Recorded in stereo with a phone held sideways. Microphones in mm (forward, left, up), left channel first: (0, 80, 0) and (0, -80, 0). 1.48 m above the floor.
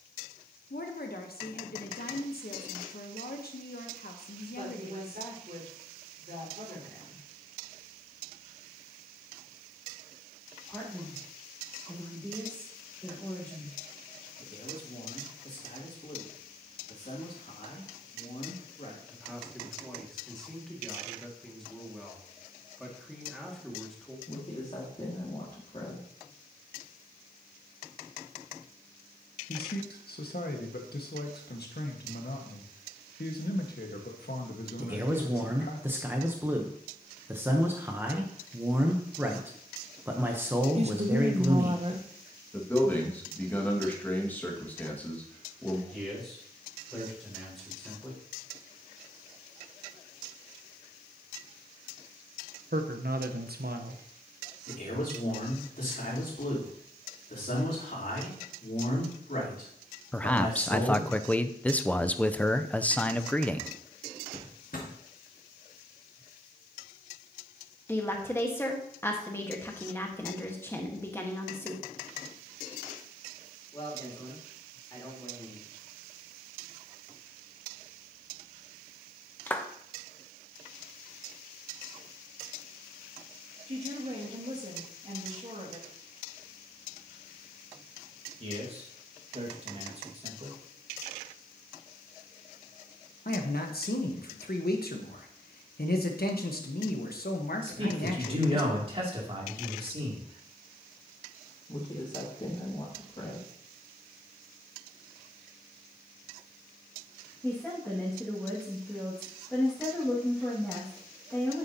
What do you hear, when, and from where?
0.7 s a woman speaking: 75° left (ahead or behind), 0.9 m
4.5 s a woman speaking: 65° right (ahead or behind), 5 m
10.7 s a man speaking: 10° left (ahead or behind), 4 m
14.4 s a man speaking: 50° left (ahead or behind), 2.5 m
19.1 s a man speaking: centre (ahead or behind), 2.0 m
24.3 s a woman speaking: 35° left (ahead or behind), 2 m
29.5 s a man speaking: 85° left, 1.4 m
34.8 s a man speaking: 15° right (ahead or behind), 0.9 m
40.8 s a woman speaking: 45° right (ahead or behind), 1.1 m
42.5 s a man speaking: 10° left (ahead or behind), 1.9 m
45.9 s a man speaking: centre (ahead or behind), 5 m
52.7 s a man speaking: 75° right (ahead or behind), 0.9 m
54.7 s a man speaking: 75° left (ahead or behind), 3.5 m
60.1 s a man speaking: 10° left (ahead or behind), 0.5 m
64.3 s a drawer: 60° left (ahead or behind), 1.5 m
67.9 s a woman speaking: 15° left (ahead or behind), 1.4 m
73.7 s a man speaking: 20° left (ahead or behind), 3.5 m
79.5 s a clap: 10° left (ahead or behind), 0.7 m
83.7 s a woman speaking: 40° right (ahead or behind), 2 m
88.4 s a man speaking: 40° right (ahead or behind), 1.7 m
93.2 s a man speaking: 70° left (ahead or behind), 1.2 m
97.6 s a man speaking: 35° right (ahead or behind), 2.5 m
101.7 s a woman speaking: 35° left (ahead or behind), 2 m
107.4 s a woman speaking: centre (ahead or behind), 2.0 m